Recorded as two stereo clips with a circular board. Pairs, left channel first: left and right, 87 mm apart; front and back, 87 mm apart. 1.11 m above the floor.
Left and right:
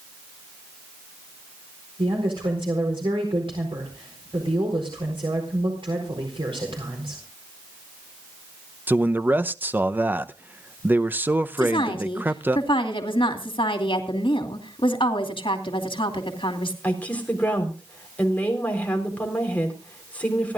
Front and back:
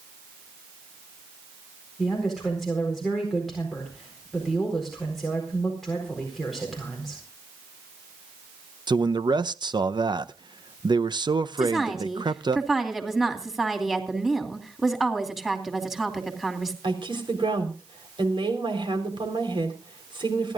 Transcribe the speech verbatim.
The youngest twin sailor was very good-tempered, but the oldest twin sailor can look dreadfully fierce at times. So when the rest saw that, they were so afraid society, that they crept up... provided it was not society at the mill, was always attractive as a topic of conversation. I kissed the ground, and laying my hand upon my head, signified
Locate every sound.
2.0 s a woman speaking: 90° right, 4 m
8.9 s a man speaking: 155° right, 0.7 m
11.6 s a woman speaking: 95° left, 2.5 m
16.8 s a woman speaking: 160° left, 4 m